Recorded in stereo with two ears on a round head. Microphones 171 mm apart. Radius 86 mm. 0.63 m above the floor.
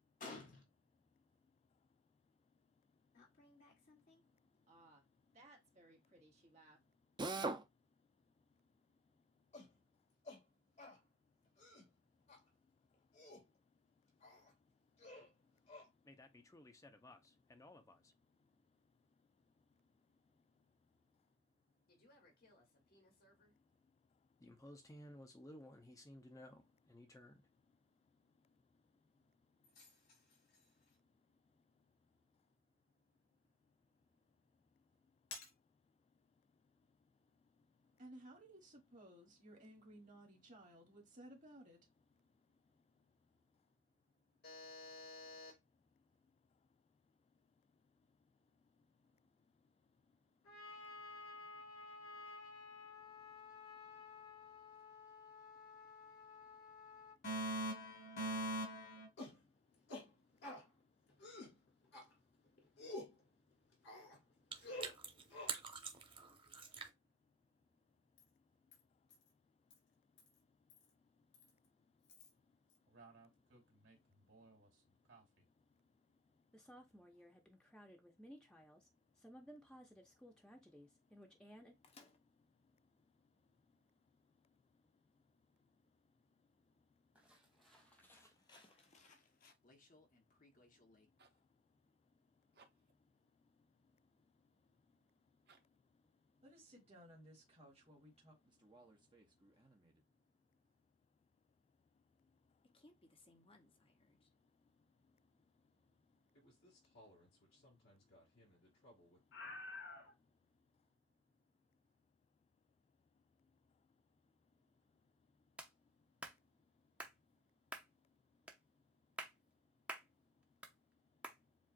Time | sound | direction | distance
0.2 | a gunshot | 45° left (ahead or behind) | 1.7 m
3.1 | a woman speaking | 45° left (ahead or behind) | 2 m
4.7 | a woman speaking | 35° right (ahead or behind) | 1.5 m
7.2 | a drill | 25° right (ahead or behind) | 0.5 m
9.5 | a shout | 35° left (ahead or behind) | 2.5 m
16.1 | a man speaking | 15° left (ahead or behind) | 0.6 m
21.9 | a woman speaking | 50° left (ahead or behind) | 1.6 m
24.4 | a man speaking | 15° left (ahead or behind) | 0.5 m
29.6 | keys jangling | 50° left (ahead or behind) | 3.5 m
35.3 | breaking glass | 80° left | 3 m
38.0 | a woman speaking | 45° right (ahead or behind) | 1.8 m
44.4 | a buzzer | 55° left (ahead or behind) | 3.5 m
50.4 | a trumpet | 75° left (ahead or behind) | 3.5 m
57.2 | a fire alarm | 50° left (ahead or behind) | 4 m
59.2 | a shout | 60° left (ahead or behind) | 1.7 m
64.5 | chewing | 30° right (ahead or behind) | 0.8 m
68.2 | a dropped coin | 70° left (ahead or behind) | 2.5 m
72.9 | a man speaking | 75° right (ahead or behind) | 2.5 m
76.5 | a woman speaking | 5° left (ahead or behind) | 0.7 m
81.8 | a microwave | 30° left (ahead or behind) | 0.8 m
87.2 | footsteps | 5° right (ahead or behind) | 1.5 m
89.6 | a man speaking | 40° left (ahead or behind) | 1.2 m
91.2 | a zipper | 55° right (ahead or behind) | 0.9 m
96.4 | a woman speaking | 35° right (ahead or behind) | 1.6 m
98.4 | a man speaking | 25° right (ahead or behind) | 0.7 m
102.6 | a woman speaking | 30° left (ahead or behind) | 0.9 m
106.3 | a man speaking | 70° left (ahead or behind) | 4.5 m
109.3 | a scream | 65° left (ahead or behind) | 2.5 m
115.6 | a clap | 5° right (ahead or behind) | 0.6 m